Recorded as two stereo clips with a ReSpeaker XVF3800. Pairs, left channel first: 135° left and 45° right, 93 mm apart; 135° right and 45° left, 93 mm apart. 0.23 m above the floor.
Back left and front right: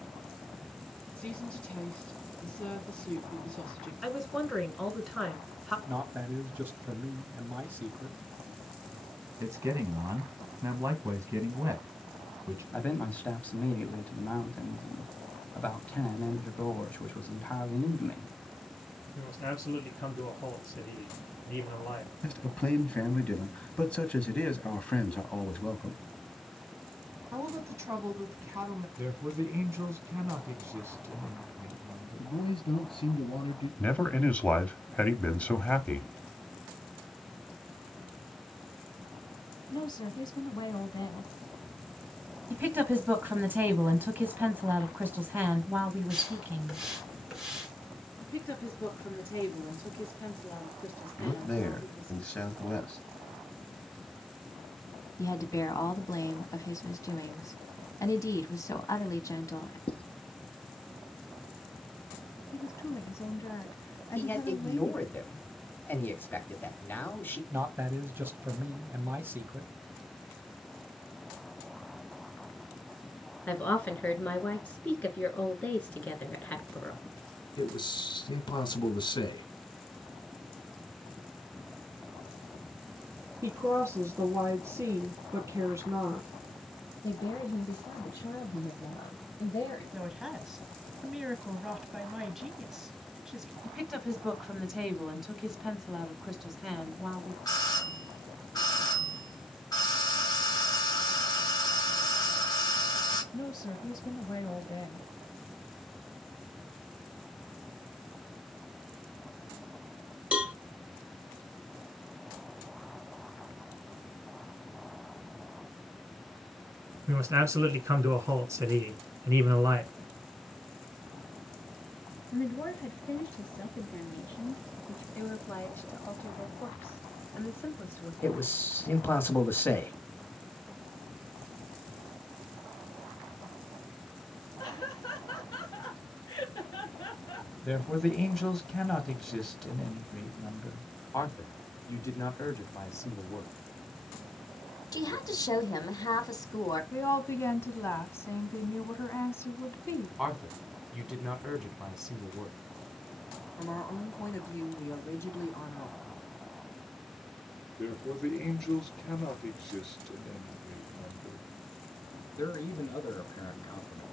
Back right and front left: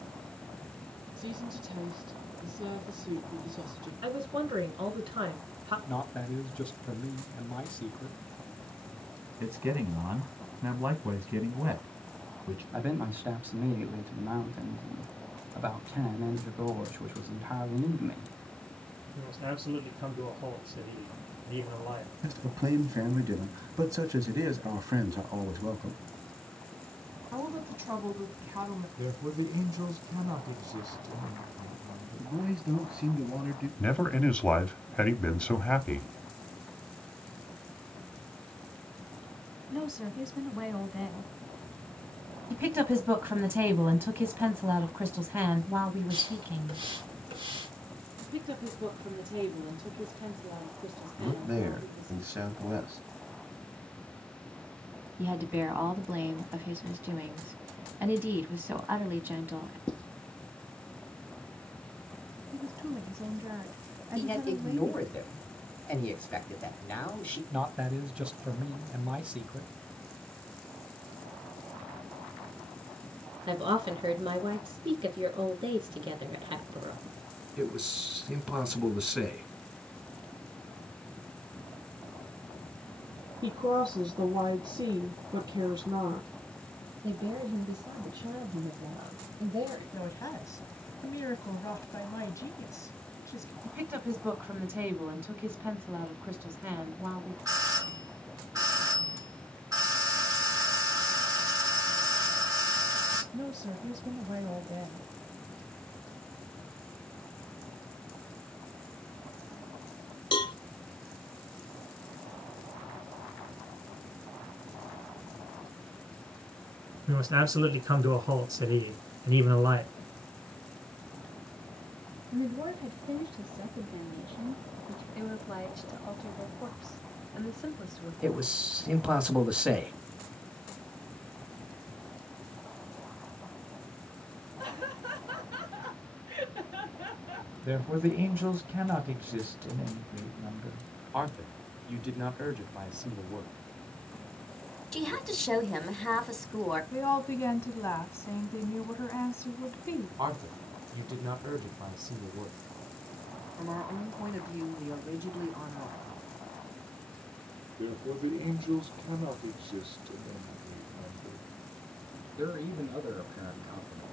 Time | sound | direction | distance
1.2 | a woman speaking | 60° left | 2 m
4.0 | a woman speaking | 45° left | 3 m
5.9 | a man speaking | 75° right | 1.0 m
9.4 | a man speaking | 5° right | 1.3 m
12.7 | a man speaking | 85° left | 1.3 m
19.1 | a man speaking | 55° left | 3.5 m
22.2 | a man speaking | 65° left | 1.3 m
27.3 | a woman speaking | 5° right | 1.4 m
29.0 | a man speaking | 10° left | 1.7 m
32.2 | a man speaking | 125° left | 3.5 m
33.8 | a man speaking | 175° left | 1.1 m
39.7 | a woman speaking | 130° left | 2 m
42.5 | a woman speaking | 5° left | 1.6 m
46.1 | a splash | 40° left | 3 m
48.2 | a woman speaking | 70° left | 4 m
51.2 | a man speaking | 70° left | 1.4 m
55.2 | a woman speaking | 105° left | 1.3 m
59.9 | writing | 145° left | 1.6 m
62.5 | a woman speaking | 90° left | 1.4 m
64.2 | a man speaking | 175° left | 1.1 m
67.5 | a man speaking | 20° right | 1.0 m
73.5 | a woman speaking | 65° left | 2.5 m
77.6 | a man speaking | 125° left | 2.5 m
83.4 | a woman speaking | 10° left | 3 m
87.0 | a woman speaking | 75° left | 3 m
89.9 | a woman speaking | 130° right | 1.7 m
93.6 | a woman speaking | 35° left | 1.4 m
97.5 | a doorbell | 90° left | 4 m
103.3 | a woman speaking | 80° left | 4 m
110.3 | a cowbell | 120° right | 0.7 m
117.1 | a man speaking | 10° left | 2 m
122.3 | a woman speaking | 60° left | 4 m
125.2 | a woman speaking | 150° left | 1.1 m
128.2 | a man speaking | 110° left | 1.1 m
134.6 | laughter | 85° left | 3.5 m
137.6 | a man speaking | 55° left | 1.2 m
141.1 | a man speaking | 115° left | 1.3 m
144.9 | a woman speaking | 145° left | 1.4 m
146.9 | a woman speaking | straight behind | 1.5 m
150.2 | a man speaking | 40° left | 1.7 m
153.6 | a woman speaking | 95° left | 1.5 m
157.8 | a man speaking | 50° left | 3 m
162.4 | a man speaking | 80° left | 2 m